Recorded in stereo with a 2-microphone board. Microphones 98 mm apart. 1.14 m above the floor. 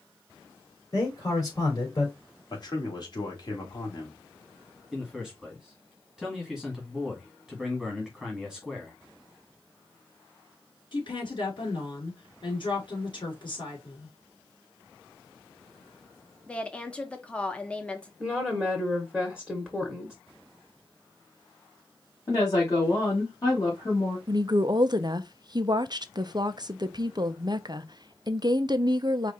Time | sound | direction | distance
0.9 | a man speaking | 40° left (ahead or behind) | 3 m
2.5 | a man speaking | 45° left (ahead or behind) | 2.5 m
4.9 | a man speaking | 5° left (ahead or behind) | 1.9 m
10.9 | a woman speaking | 55° left (ahead or behind) | 3 m
16.5 | a woman speaking | 10° left (ahead or behind) | 1.0 m
18.2 | a woman speaking | centre (ahead or behind) | 1.3 m
22.3 | a woman speaking | 40° left (ahead or behind) | 2.5 m
24.3 | a woman speaking | 45° right (ahead or behind) | 0.6 m